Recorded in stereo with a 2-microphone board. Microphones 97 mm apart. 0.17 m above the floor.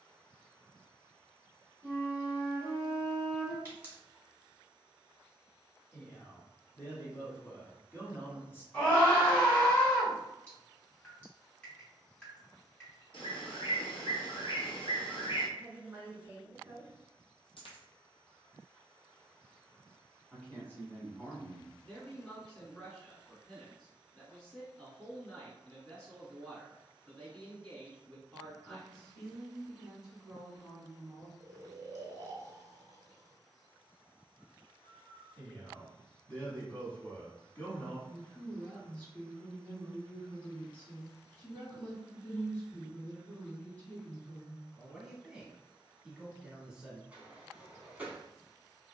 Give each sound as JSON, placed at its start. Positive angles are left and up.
{"t": 1.8, "sound": "a flute", "side_deg": 20, "distance_m": 1.2}
{"t": 3.6, "sound": "a pop", "side_deg": -25, "distance_m": 1.6}
{"t": 5.9, "sound": "a man speaking", "side_deg": 25, "distance_m": 1.2}
{"t": 8.7, "sound": "a scream", "side_deg": 20, "distance_m": 1.6}
{"t": 10.5, "sound": "dripping", "side_deg": 15, "distance_m": 1.5}
{"t": 13.1, "sound": "a bird", "side_deg": 70, "distance_m": 0.9}
{"t": 15.6, "sound": "a woman speaking", "side_deg": -15, "distance_m": 1.5}
{"t": 17.6, "sound": "a dropped coin", "side_deg": 70, "distance_m": 1.0}
{"t": 20.3, "sound": "a man speaking", "side_deg": 20, "distance_m": 1.3}
{"t": 21.8, "sound": "a man speaking", "side_deg": 15, "distance_m": 1.8}
{"t": 28.7, "sound": "a woman speaking", "side_deg": -5, "distance_m": 1.6}
{"t": 31.4, "sound": "snoring", "side_deg": -40, "distance_m": 0.7}
{"t": 35.4, "sound": "a man speaking", "side_deg": 20, "distance_m": 1.1}
{"t": 38.1, "sound": "a woman speaking", "side_deg": 15, "distance_m": 1.4}
{"t": 44.8, "sound": "a man speaking", "side_deg": -10, "distance_m": 1.0}
{"t": 47.1, "sound": "a sliding door", "side_deg": -15, "distance_m": 0.8}